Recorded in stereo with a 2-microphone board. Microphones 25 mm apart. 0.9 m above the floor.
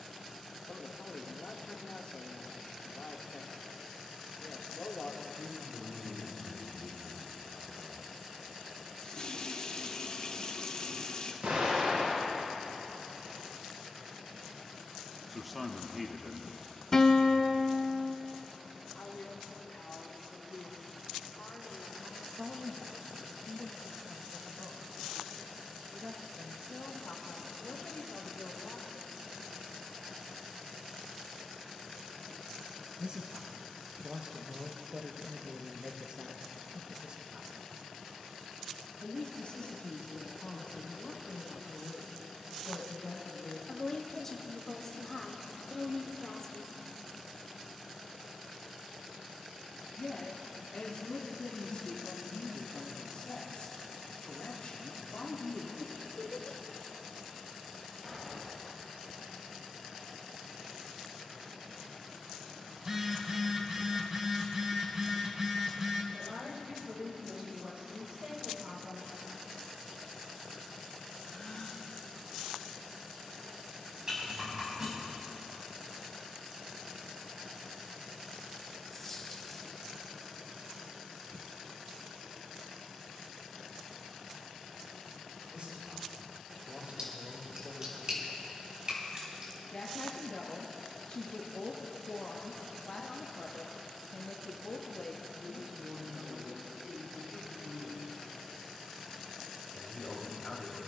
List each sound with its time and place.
0.7 s a man speaking: 60° left (ahead or behind), 1.3 m
5.3 s a man speaking: 10° right (ahead or behind), 3 m
9.0 s a running tap: 35° left (ahead or behind), 1.0 m
11.4 s an explosion: 85° right, 4.5 m
15.3 s a man speaking: 5° right (ahead or behind), 0.9 m
16.9 s a guitar: 25° left (ahead or behind), 0.8 m
18.9 s a woman speaking: 65° left (ahead or behind), 1.5 m
22.0 s a woman speaking: 50° right (ahead or behind), 0.8 m
26.7 s a woman speaking: 65° left (ahead or behind), 1.8 m
33.0 s a man speaking: 60° right (ahead or behind), 0.8 m
39.0 s a woman speaking: 50° left (ahead or behind), 3 m
43.7 s a woman speaking: 20° left (ahead or behind), 1.5 m
50.0 s a man speaking: 45° left (ahead or behind), 1.7 m
55.8 s a giggle: 45° left (ahead or behind), 1.3 m
58.0 s an explosion: 15° right (ahead or behind), 4.5 m
62.8 s a phone buzzing: 25° right (ahead or behind), 1.8 m
66.1 s a woman speaking: 55° right (ahead or behind), 4 m
71.3 s a gasp: 45° left (ahead or behind), 1.1 m
74.1 s a rattle: 25° right (ahead or behind), 5 m
78.9 s a dropped coin: 10° left (ahead or behind), 2.0 m
85.5 s a man speaking: 60° right (ahead or behind), 4 m
87.0 s a splash: 30° right (ahead or behind), 3 m
89.7 s a woman speaking: 45° left (ahead or behind), 1.2 m
95.4 s a man speaking: 20° right (ahead or behind), 3.5 m
99.7 s a man speaking: 25° left (ahead or behind), 2.5 m